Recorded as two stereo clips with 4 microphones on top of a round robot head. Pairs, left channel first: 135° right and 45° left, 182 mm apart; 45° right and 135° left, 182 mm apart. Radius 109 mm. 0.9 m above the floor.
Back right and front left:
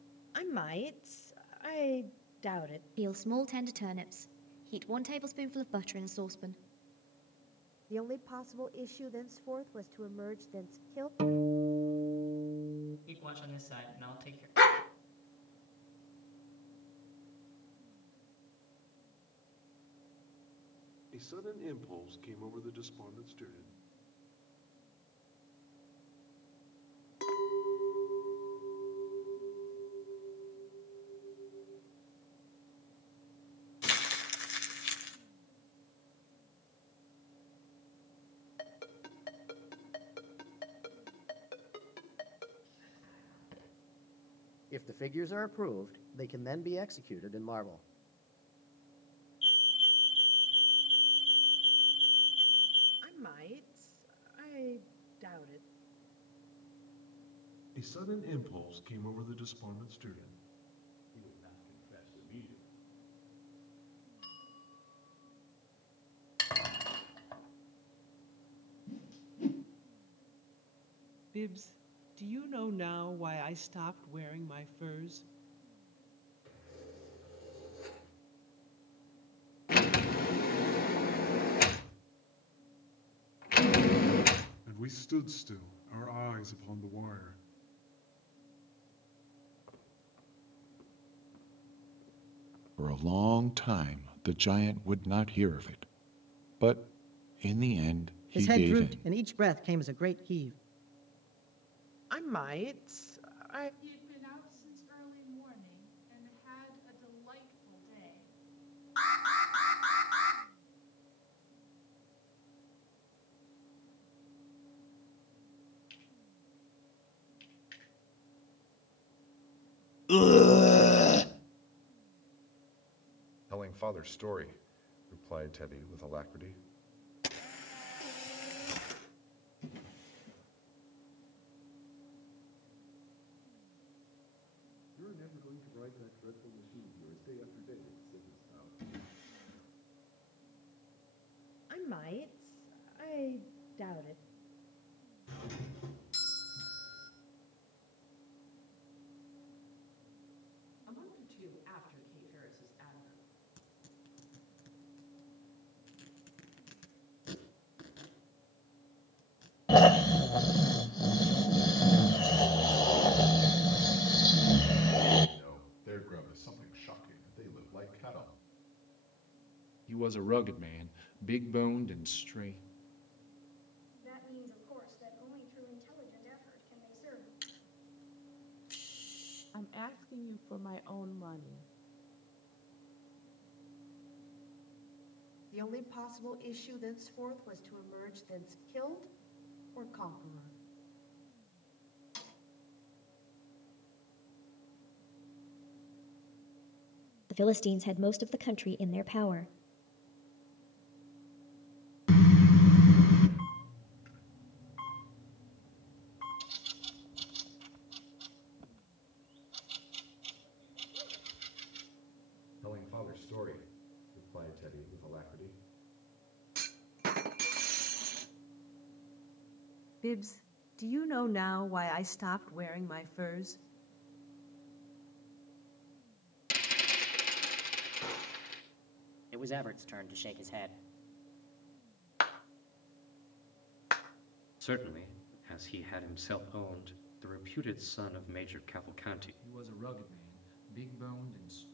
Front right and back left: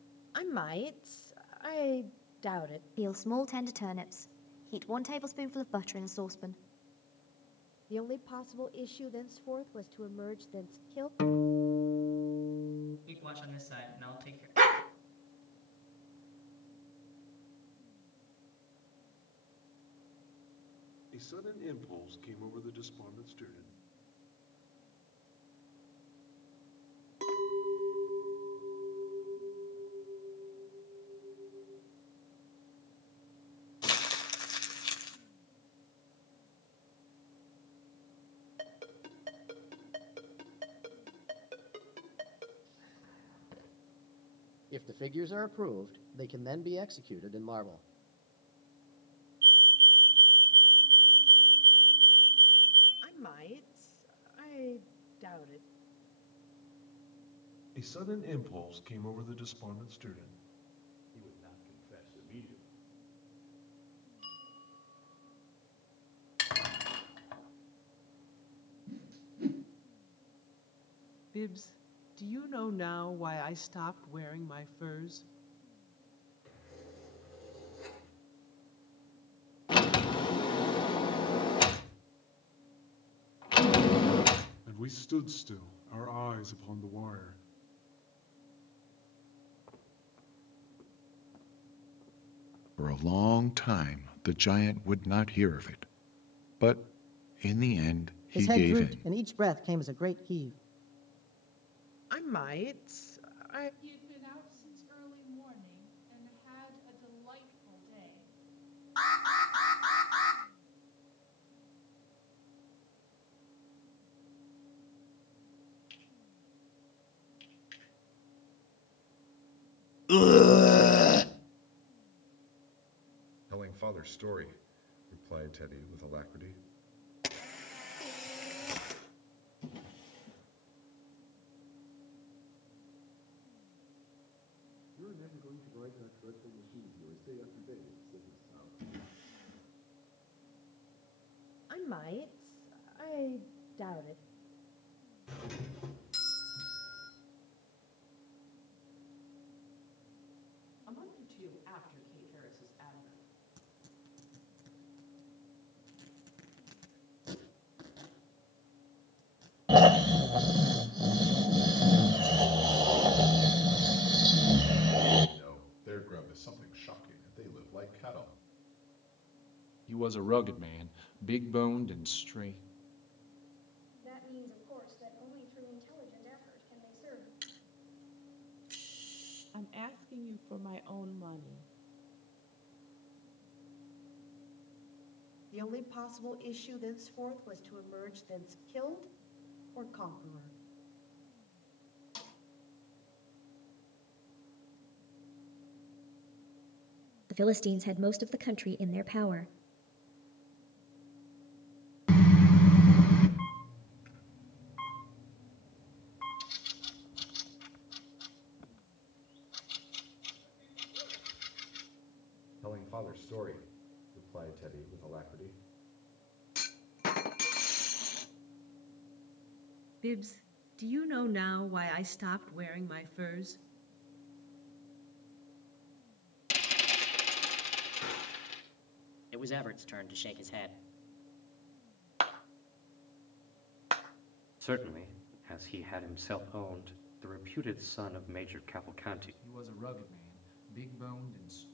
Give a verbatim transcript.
I might. I doubt it. Peel small tender turnips. Heat one tablespoonful of butter in a saucepan. The only possible issue thenceforth was to emerge thence kill. You can watch on this side, and I'll take care. A sudden impulse came over the despondent student. If the figures are approved, they can then be executed in marble. I might. I doubt it. A sudden impulse came over the despondent student. He did not confess immediately. Bibbs, do you know now why I stopped wearing my furs? And we stood still, our eyes upon the wire. For a long time, the giant would not hear of it. But in the end, he His head gave drooped, in. And each breath came as a great heave. I might. I... He had been out since early morning and had a delightful day. Telling father's story, replied Teddy with alacrity. You're never going to ride that dreadful machine here, stay up to date, said his father. I might. I doubt it. A month or two after Kate Harris's advent. No, their grub is something shocking. They live like cattle. He was a rugged man, big-boned and straight. That means, of course, that only through intelligent effort can they serve. I'm asking you for my own money. The only possible issue thenceforth was to emerge thence killed or conqueror. The Philistines had most of the country in their power. Telling father's story, replied Teddy with alacrity. Bibbs, do you know now why I stopped wearing my furs? It was Everett's turn to shake his head. Certainly, as he had himself owned, the reputed son of Major Cavalcanti. He was a rugged man, big-boned and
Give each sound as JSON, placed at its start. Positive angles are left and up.
{"t": 0.3, "sound": "a woman speaking", "azimuth_deg": -100, "distance_m": 0.9}
{"t": 3.0, "sound": "a woman speaking", "azimuth_deg": 30, "distance_m": 1.0}
{"t": 7.9, "sound": "a woman speaking", "azimuth_deg": -15, "distance_m": 0.6}
{"t": 11.2, "sound": "a guitar", "azimuth_deg": -15, "distance_m": 1.5}
{"t": 13.1, "sound": "a man speaking", "azimuth_deg": 175, "distance_m": 8.0}
{"t": 14.6, "sound": "a dog barking", "azimuth_deg": -170, "distance_m": 2.5}
{"t": 21.1, "sound": "a man speaking", "azimuth_deg": -45, "distance_m": 2.5}
{"t": 27.2, "sound": "a clink", "azimuth_deg": -170, "distance_m": 1.7}
{"t": 33.8, "sound": "crumpling", "azimuth_deg": -110, "distance_m": 2.5}
{"t": 38.6, "sound": "a ringtone", "azimuth_deg": -170, "distance_m": 3.5}
{"t": 42.6, "sound": "whispering", "azimuth_deg": -155, "distance_m": 6.0}
{"t": 44.7, "sound": "a man speaking", "azimuth_deg": 165, "distance_m": 0.9}
{"t": 49.4, "sound": "a fire alarm", "azimuth_deg": 165, "distance_m": 4.0}
{"t": 53.0, "sound": "a woman speaking", "azimuth_deg": 5, "distance_m": 1.5}
{"t": 57.8, "sound": "a man speaking", "azimuth_deg": -135, "distance_m": 4.0}
{"t": 61.1, "sound": "a man speaking", "azimuth_deg": -130, "distance_m": 4.0}
{"t": 64.2, "sound": "a bell", "azimuth_deg": -170, "distance_m": 5.5}
{"t": 66.4, "sound": "dishes clattering", "azimuth_deg": -70, "distance_m": 3.5}
{"t": 68.9, "sound": "a whoosh", "azimuth_deg": 175, "distance_m": 1.3}
{"t": 71.3, "sound": "a woman speaking", "azimuth_deg": 15, "distance_m": 1.1}
{"t": 76.5, "sound": "keys jangling", "azimuth_deg": -130, "distance_m": 8.0}
{"t": 79.7, "sound": "a sliding door", "azimuth_deg": -105, "distance_m": 1.4}
{"t": 84.7, "sound": "a man speaking", "azimuth_deg": -100, "distance_m": 2.0}
{"t": 89.7, "sound": "footsteps", "azimuth_deg": -125, "distance_m": 5.0}
{"t": 92.8, "sound": "a man speaking", "azimuth_deg": -15, "distance_m": 0.6}
{"t": 98.3, "sound": "a man speaking", "azimuth_deg": 70, "distance_m": 0.5}
{"t": 102.1, "sound": "a woman speaking", "azimuth_deg": -45, "distance_m": 1.0}
{"t": 103.8, "sound": "a woman speaking", "azimuth_deg": -160, "distance_m": 6.0}
{"t": 109.0, "sound": "an alarm", "azimuth_deg": -110, "distance_m": 6.0}
{"t": 115.9, "sound": "cutlery clinking", "azimuth_deg": -95, "distance_m": 8.5}
{"t": 120.1, "sound": "a scream", "azimuth_deg": -85, "distance_m": 1.1}
{"t": 123.5, "sound": "a man speaking", "azimuth_deg": 135, "distance_m": 1.8}
{"t": 127.2, "sound": "a camera shutter", "azimuth_deg": -135, "distance_m": 3.5}
{"t": 129.6, "sound": "a drawer", "azimuth_deg": -110, "distance_m": 9.0}
{"t": 135.0, "sound": "a man speaking", "azimuth_deg": -155, "distance_m": 4.0}
{"t": 138.8, "sound": "a drawer", "azimuth_deg": -175, "distance_m": 7.5}
{"t": 141.7, "sound": "a woman speaking", "azimuth_deg": -105, "distance_m": 1.2}
{"t": 145.3, "sound": "a doorbell", "azimuth_deg": -135, "distance_m": 4.0}
{"t": 150.9, "sound": "a woman speaking", "azimuth_deg": -110, "distance_m": 9.0}
{"t": 153.6, "sound": "tearing paper", "azimuth_deg": -155, "distance_m": 3.0}
{"t": 159.7, "sound": "snoring", "azimuth_deg": 180, "distance_m": 0.7}
{"t": 165.4, "sound": "a man speaking", "azimuth_deg": -100, "distance_m": 5.5}
{"t": 169.9, "sound": "a man speaking", "azimuth_deg": -100, "distance_m": 1.4}
{"t": 174.0, "sound": "a woman speaking", "azimuth_deg": -155, "distance_m": 5.0}
{"t": 177.4, "sound": "a camera shutter", "azimuth_deg": 180, "distance_m": 3.5}
{"t": 179.5, "sound": "a woman speaking", "azimuth_deg": 170, "distance_m": 1.0}
{"t": 185.5, "sound": "a woman speaking", "azimuth_deg": -100, "distance_m": 4.0}
{"t": 192.2, "sound": "a snare drum", "azimuth_deg": -110, "distance_m": 5.0}
{"t": 197.3, "sound": "a woman speaking", "azimuth_deg": 170, "distance_m": 0.7}
{"t": 202.1, "sound": "a car horn", "azimuth_deg": -125, "distance_m": 3.5}
{"t": 203.4, "sound": "a camera shutter", "azimuth_deg": -125, "distance_m": 8.5}
{"t": 206.4, "sound": "a bird", "azimuth_deg": -15, "distance_m": 2.0}
{"t": 212.6, "sound": "a man speaking", "azimuth_deg": -125, "distance_m": 4.5}
{"t": 216.6, "sound": "a clunk", "azimuth_deg": 0, "distance_m": 0.6}
{"t": 220.0, "sound": "a woman speaking", "azimuth_deg": 150, "distance_m": 1.1}
{"t": 226.5, "sound": "a rattle", "azimuth_deg": -95, "distance_m": 4.0}
{"t": 228.0, "sound": "a gunshot", "azimuth_deg": -65, "distance_m": 1.7}
{"t": 229.3, "sound": "a man speaking", "azimuth_deg": -35, "distance_m": 2.0}
{"t": 232.2, "sound": "a clap", "azimuth_deg": -170, "distance_m": 1.5}
{"t": 234.6, "sound": "a man speaking", "azimuth_deg": -145, "distance_m": 1.9}
{"t": 239.4, "sound": "a man speaking", "azimuth_deg": -115, "distance_m": 6.0}